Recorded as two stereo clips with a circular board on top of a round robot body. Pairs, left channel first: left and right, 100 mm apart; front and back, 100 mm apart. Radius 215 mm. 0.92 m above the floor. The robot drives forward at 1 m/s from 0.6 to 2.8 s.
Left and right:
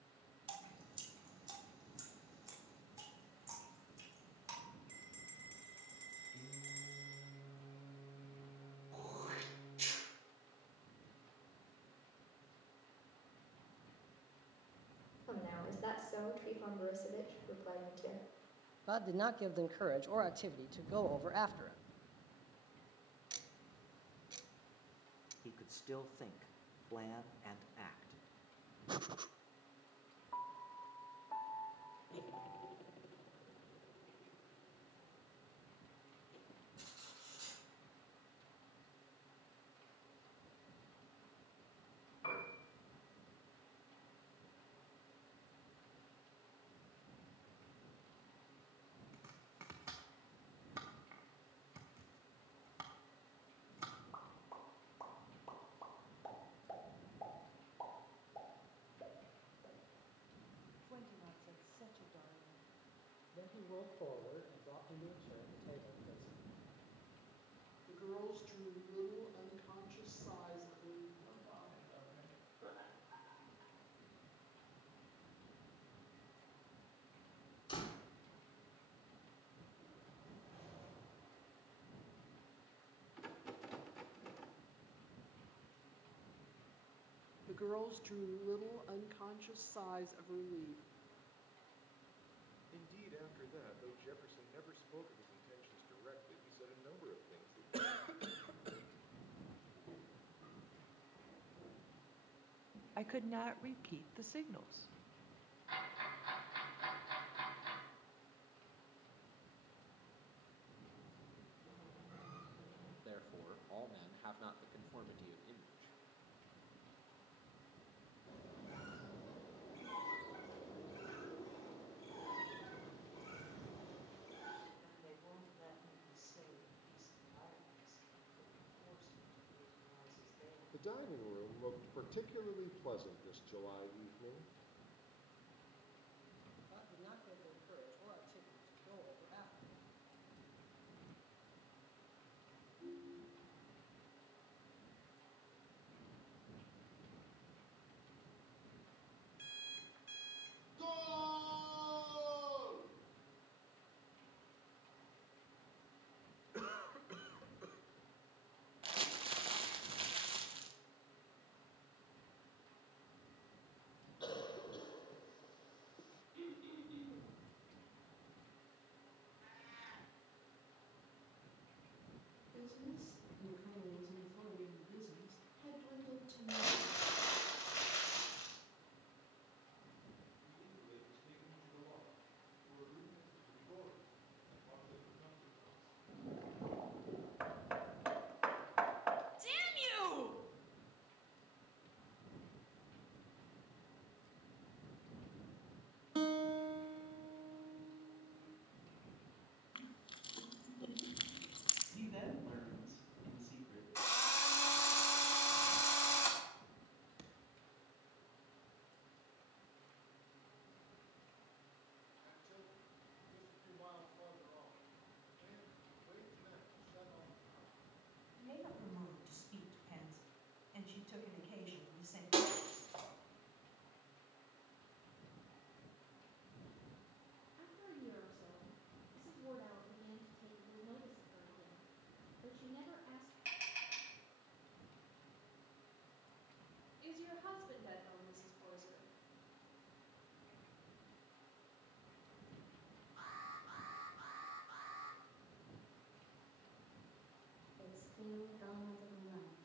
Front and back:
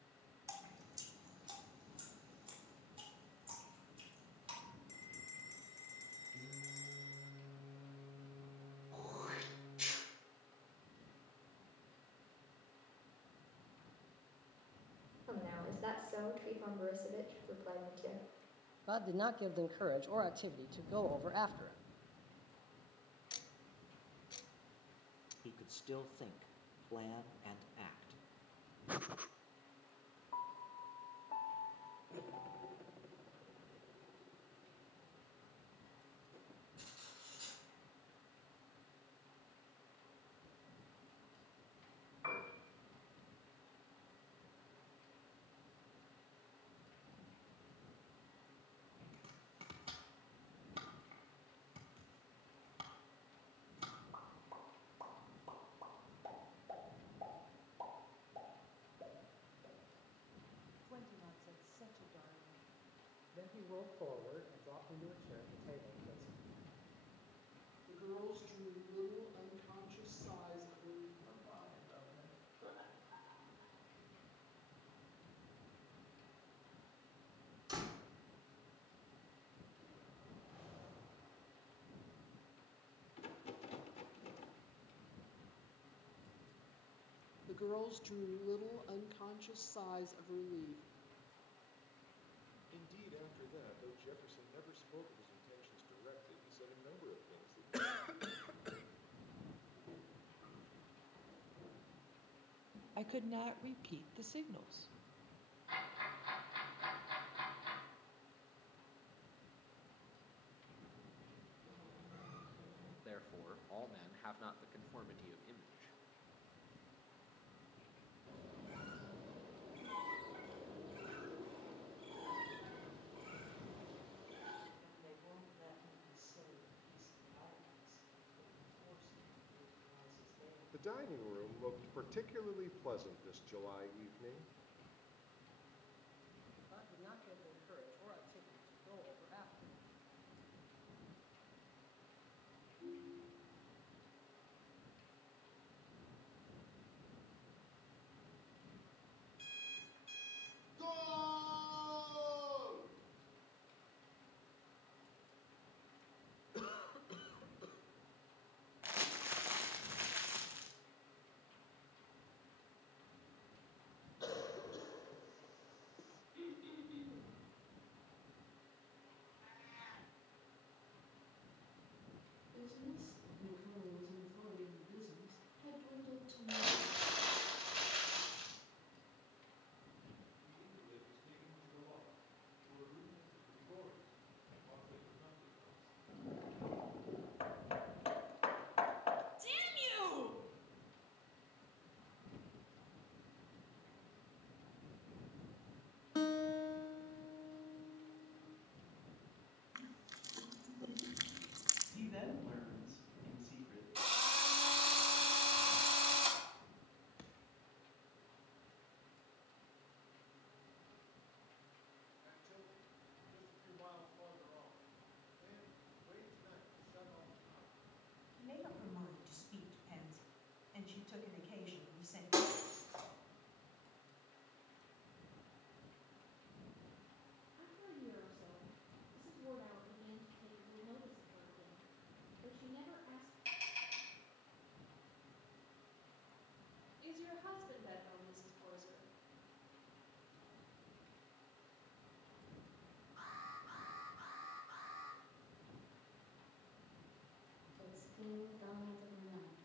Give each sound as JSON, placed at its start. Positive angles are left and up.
{"t": 0.5, "sound": "dripping", "azimuth_deg": -120, "distance_m": 2.0}
{"t": 4.9, "sound": "a bell", "azimuth_deg": -55, "distance_m": 2.5}
{"t": 6.3, "sound": "singing", "azimuth_deg": 125, "distance_m": 1.9}
{"t": 8.9, "sound": "throat clearing", "azimuth_deg": -100, "distance_m": 3.0}
{"t": 15.3, "sound": "a woman speaking", "azimuth_deg": 145, "distance_m": 4.5}
{"t": 18.9, "sound": "a man speaking", "azimuth_deg": -140, "distance_m": 0.5}
{"t": 23.3, "sound": "ticking", "azimuth_deg": -45, "distance_m": 0.7}
{"t": 25.4, "sound": "a man speaking", "azimuth_deg": 20, "distance_m": 0.7}
{"t": 28.9, "sound": "breathing", "azimuth_deg": -110, "distance_m": 0.6}
{"t": 30.3, "sound": "a piano", "azimuth_deg": 20, "distance_m": 0.5}
{"t": 32.1, "sound": "cutlery clinking", "azimuth_deg": 115, "distance_m": 0.6}
{"t": 36.8, "sound": "cutlery clinking", "azimuth_deg": -140, "distance_m": 6.5}
{"t": 42.2, "sound": "a piano", "azimuth_deg": 130, "distance_m": 3.5}
{"t": 49.1, "sound": "chopping", "azimuth_deg": -155, "distance_m": 0.6}
{"t": 54.1, "sound": "a pop", "azimuth_deg": 170, "distance_m": 4.0}
{"t": 60.9, "sound": "a woman speaking", "azimuth_deg": -125, "distance_m": 2.0}
{"t": 63.3, "sound": "a man speaking", "azimuth_deg": 120, "distance_m": 1.6}
{"t": 67.9, "sound": "a woman speaking", "azimuth_deg": 170, "distance_m": 4.0}
{"t": 71.2, "sound": "a man speaking", "azimuth_deg": -90, "distance_m": 5.0}
{"t": 72.6, "sound": "laughter", "azimuth_deg": -140, "distance_m": 1.9}
{"t": 77.7, "sound": "a door slam", "azimuth_deg": 130, "distance_m": 1.7}
{"t": 79.8, "sound": "a whoosh", "azimuth_deg": -105, "distance_m": 7.0}
{"t": 83.2, "sound": "a rattle", "azimuth_deg": 0, "distance_m": 0.8}
{"t": 87.5, "sound": "a woman speaking", "azimuth_deg": -20, "distance_m": 0.9}
{"t": 92.7, "sound": "a man speaking", "azimuth_deg": -20, "distance_m": 1.1}
{"t": 97.7, "sound": "a cough", "azimuth_deg": -95, "distance_m": 1.5}
{"t": 99.8, "sound": "footsteps", "azimuth_deg": -120, "distance_m": 6.5}
{"t": 103.0, "sound": "a woman speaking", "azimuth_deg": -160, "distance_m": 0.6}
{"t": 105.7, "sound": "ticking", "azimuth_deg": -140, "distance_m": 4.5}
{"t": 111.6, "sound": "a squeak", "azimuth_deg": -165, "distance_m": 9.0}
{"t": 113.0, "sound": "a man speaking", "azimuth_deg": -80, "distance_m": 1.3}
{"t": 118.3, "sound": "a squeak", "azimuth_deg": 145, "distance_m": 2.0}
{"t": 124.8, "sound": "a woman speaking", "azimuth_deg": 180, "distance_m": 5.0}
{"t": 130.7, "sound": "a man speaking", "azimuth_deg": 85, "distance_m": 0.9}
{"t": 136.7, "sound": "a man speaking", "azimuth_deg": -110, "distance_m": 2.5}
{"t": 142.8, "sound": "a ringtone", "azimuth_deg": -135, "distance_m": 6.0}
{"t": 149.4, "sound": "an alarm clock", "azimuth_deg": -160, "distance_m": 1.5}
{"t": 150.8, "sound": "a shout", "azimuth_deg": -125, "distance_m": 4.0}
{"t": 156.5, "sound": "a cough", "azimuth_deg": -25, "distance_m": 1.5}
{"t": 158.8, "sound": "crumpling", "azimuth_deg": -115, "distance_m": 1.7}
{"t": 164.2, "sound": "a cough", "azimuth_deg": 50, "distance_m": 0.8}
{"t": 166.3, "sound": "throat clearing", "azimuth_deg": -105, "distance_m": 6.5}
{"t": 169.4, "sound": "a cat meowing", "azimuth_deg": -80, "distance_m": 4.0}
{"t": 172.5, "sound": "a woman speaking", "azimuth_deg": -160, "distance_m": 7.0}
{"t": 176.5, "sound": "crumpling", "azimuth_deg": 155, "distance_m": 3.0}
{"t": 180.4, "sound": "a man speaking", "azimuth_deg": -135, "distance_m": 4.5}
{"t": 186.1, "sound": "boiling", "azimuth_deg": -55, "distance_m": 0.8}
{"t": 187.4, "sound": "hammering", "azimuth_deg": -15, "distance_m": 1.6}
{"t": 189.4, "sound": "a shout", "azimuth_deg": -175, "distance_m": 2.0}
{"t": 196.2, "sound": "a guitar", "azimuth_deg": -55, "distance_m": 1.0}
{"t": 199.8, "sound": "crushing", "azimuth_deg": 125, "distance_m": 0.8}
{"t": 201.9, "sound": "a woman speaking", "azimuth_deg": -100, "distance_m": 7.0}
{"t": 203.9, "sound": "a drill", "azimuth_deg": 155, "distance_m": 1.8}
{"t": 207.2, "sound": "a thud", "azimuth_deg": -70, "distance_m": 1.1}
{"t": 212.2, "sound": "a man speaking", "azimuth_deg": -120, "distance_m": 5.0}
{"t": 218.4, "sound": "a woman speaking", "azimuth_deg": -100, "distance_m": 6.5}
{"t": 222.3, "sound": "breaking glass", "azimuth_deg": -120, "distance_m": 1.3}
{"t": 227.6, "sound": "a woman speaking", "azimuth_deg": -140, "distance_m": 2.0}
{"t": 233.4, "sound": "tapping", "azimuth_deg": -160, "distance_m": 7.5}
{"t": 237.0, "sound": "a woman speaking", "azimuth_deg": -135, "distance_m": 4.0}
{"t": 243.2, "sound": "an alarm", "azimuth_deg": -125, "distance_m": 6.5}
{"t": 247.8, "sound": "a woman speaking", "azimuth_deg": -160, "distance_m": 5.0}